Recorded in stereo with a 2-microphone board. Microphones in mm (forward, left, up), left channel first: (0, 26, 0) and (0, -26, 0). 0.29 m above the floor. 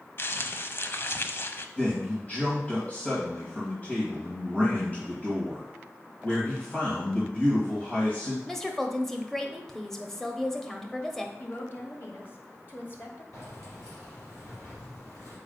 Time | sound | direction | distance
0.2 | crumpling | 45° left (ahead or behind) | 0.6 m
1.8 | a man speaking | 30° left (ahead or behind) | 2 m
8.5 | a woman speaking | 5° left (ahead or behind) | 0.9 m
11.4 | a woman speaking | 40° left (ahead or behind) | 1.8 m
13.3 | keys jangling | 75° left (ahead or behind) | 4.5 m